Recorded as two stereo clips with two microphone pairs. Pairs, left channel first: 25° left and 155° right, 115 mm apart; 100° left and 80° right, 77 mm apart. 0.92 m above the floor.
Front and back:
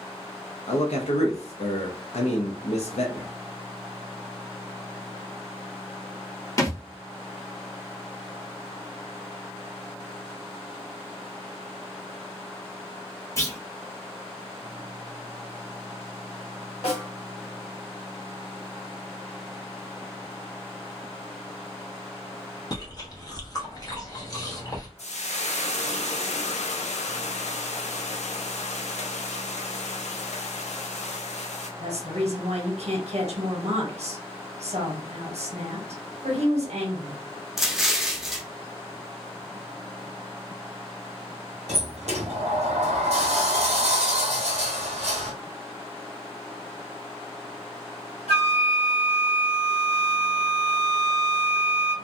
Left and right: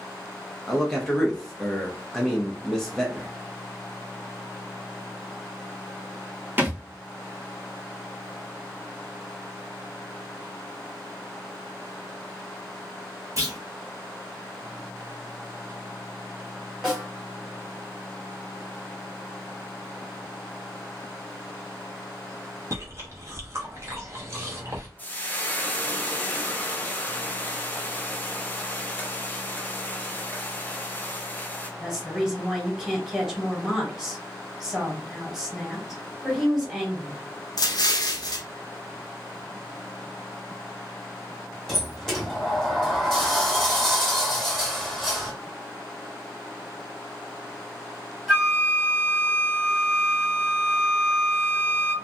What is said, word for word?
I'll look after Ruth, or, I mean, Miss Ventnor. That's the reason why you can't catch more mice, Solomon Howe snapped, for he was angry.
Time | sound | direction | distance
0.7 | a man speaking | 15° left | 0.6 m
6.6 | a thud | 30° right | 0.7 m
13.4 | a clunk | 40° right | 1.1 m
16.8 | a snare drum | 5° left | 1.4 m
22.7 | chewing | 30° right | 0.9 m
25.0 | frying | 30° left | 0.5 m
31.8 | a woman speaking | 165° right | 1.0 m
37.6 | an explosion | 120° left | 0.5 m
41.7 | a sliding door | 170° right | 0.8 m
48.3 | a flute | 5° left | 1.5 m